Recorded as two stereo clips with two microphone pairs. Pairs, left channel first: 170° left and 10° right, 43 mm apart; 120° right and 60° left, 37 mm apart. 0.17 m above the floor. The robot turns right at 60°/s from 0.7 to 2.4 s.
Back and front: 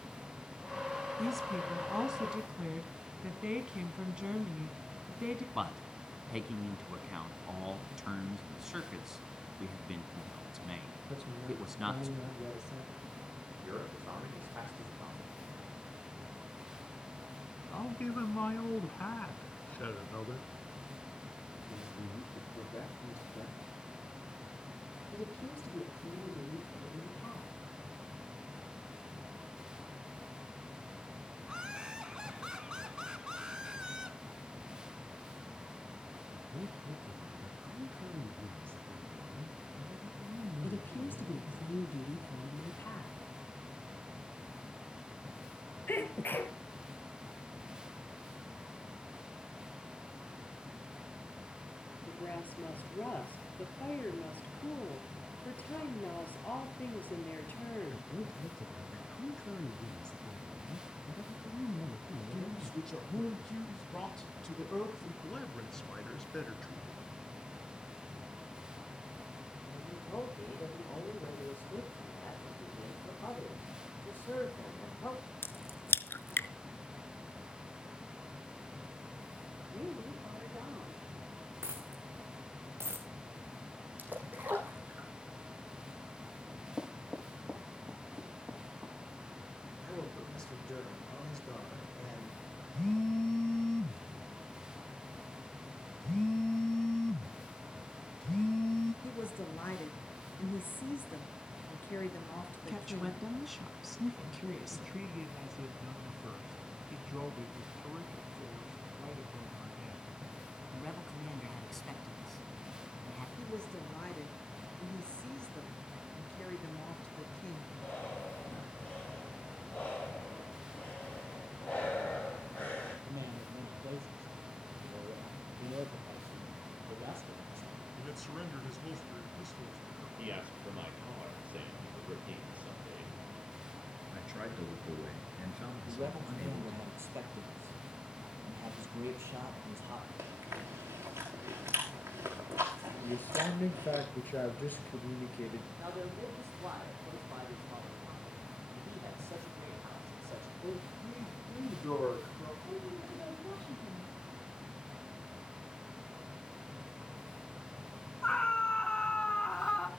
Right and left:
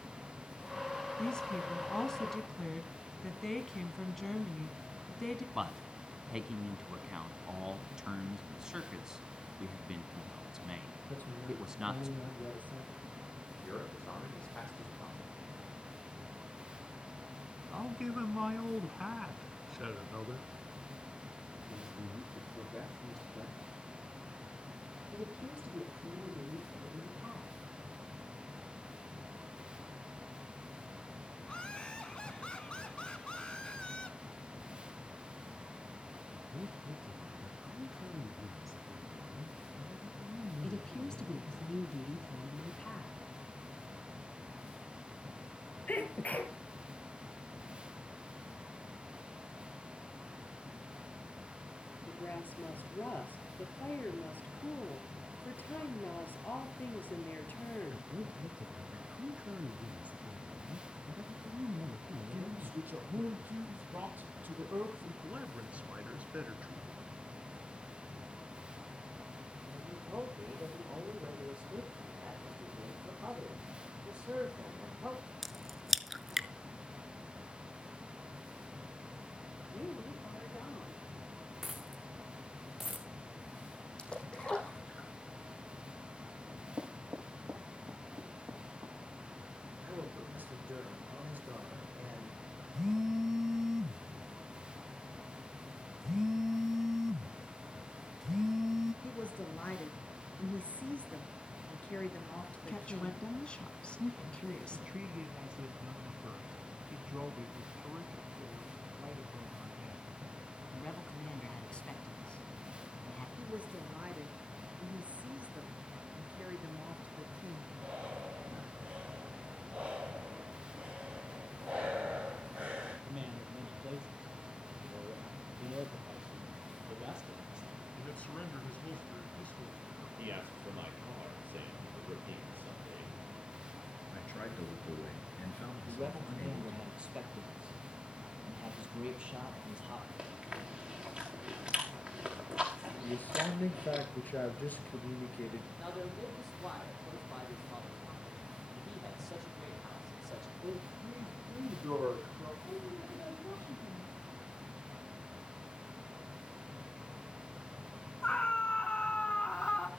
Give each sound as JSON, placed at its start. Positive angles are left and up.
{"t": 1.2, "sound": "a woman speaking", "azimuth_deg": -115, "distance_m": 1.7}
{"t": 5.5, "sound": "a man speaking", "azimuth_deg": 50, "distance_m": 1.0}
{"t": 11.1, "sound": "a man speaking", "azimuth_deg": -85, "distance_m": 3.0}
{"t": 13.6, "sound": "a man speaking", "azimuth_deg": -60, "distance_m": 8.0}
{"t": 17.7, "sound": "a man speaking", "azimuth_deg": 135, "distance_m": 1.3}
{"t": 21.7, "sound": "a man speaking", "azimuth_deg": 140, "distance_m": 7.0}
{"t": 25.1, "sound": "a woman speaking", "azimuth_deg": 110, "distance_m": 6.5}
{"t": 31.4, "sound": "laughter", "azimuth_deg": -70, "distance_m": 1.8}
{"t": 36.3, "sound": "a man speaking", "azimuth_deg": -25, "distance_m": 2.0}
{"t": 40.6, "sound": "a woman speaking", "azimuth_deg": 180, "distance_m": 2.5}
{"t": 45.9, "sound": "a sneeze", "azimuth_deg": -155, "distance_m": 3.0}
{"t": 52.1, "sound": "a woman speaking", "azimuth_deg": -145, "distance_m": 3.5}
{"t": 57.9, "sound": "a man speaking", "azimuth_deg": 100, "distance_m": 2.5}
{"t": 62.3, "sound": "a man speaking", "azimuth_deg": 95, "distance_m": 5.5}
{"t": 65.2, "sound": "a man speaking", "azimuth_deg": 95, "distance_m": 2.0}
{"t": 69.7, "sound": "a man speaking", "azimuth_deg": 120, "distance_m": 9.0}
{"t": 75.4, "sound": "a crack", "azimuth_deg": 150, "distance_m": 0.8}
{"t": 79.7, "sound": "a woman speaking", "azimuth_deg": -80, "distance_m": 8.0}
{"t": 81.6, "sound": "a dropped coin", "azimuth_deg": -25, "distance_m": 3.0}
{"t": 84.0, "sound": "a splash", "azimuth_deg": -55, "distance_m": 6.0}
{"t": 86.5, "sound": "knocking", "azimuth_deg": 65, "distance_m": 5.0}
{"t": 89.8, "sound": "a man speaking", "azimuth_deg": 100, "distance_m": 8.0}
{"t": 92.7, "sound": "a phone buzzing", "azimuth_deg": 130, "distance_m": 1.2}
{"t": 99.0, "sound": "a woman speaking", "azimuth_deg": -160, "distance_m": 2.5}
{"t": 102.7, "sound": "a woman speaking", "azimuth_deg": -95, "distance_m": 1.6}
{"t": 104.7, "sound": "a man speaking", "azimuth_deg": 60, "distance_m": 1.3}
{"t": 110.7, "sound": "a man speaking", "azimuth_deg": -115, "distance_m": 1.8}
{"t": 113.4, "sound": "a woman speaking", "azimuth_deg": 105, "distance_m": 2.5}
{"t": 117.7, "sound": "breathing", "azimuth_deg": 115, "distance_m": 6.0}
{"t": 123.0, "sound": "a man speaking", "azimuth_deg": 0, "distance_m": 4.0}
{"t": 127.9, "sound": "a man speaking", "azimuth_deg": -100, "distance_m": 2.5}
{"t": 130.2, "sound": "a man speaking", "azimuth_deg": 45, "distance_m": 4.5}
{"t": 134.1, "sound": "a man speaking", "azimuth_deg": -80, "distance_m": 3.0}
{"t": 135.9, "sound": "a man speaking", "azimuth_deg": 5, "distance_m": 4.5}
{"t": 140.2, "sound": "chewing", "azimuth_deg": -5, "distance_m": 5.0}
{"t": 143.0, "sound": "a man speaking", "azimuth_deg": -150, "distance_m": 3.0}
{"t": 145.8, "sound": "a man speaking", "azimuth_deg": -30, "distance_m": 7.0}
{"t": 150.6, "sound": "a man speaking", "azimuth_deg": 100, "distance_m": 8.5}
{"t": 152.6, "sound": "a woman speaking", "azimuth_deg": -115, "distance_m": 4.0}
{"t": 158.2, "sound": "a scream", "azimuth_deg": -140, "distance_m": 1.5}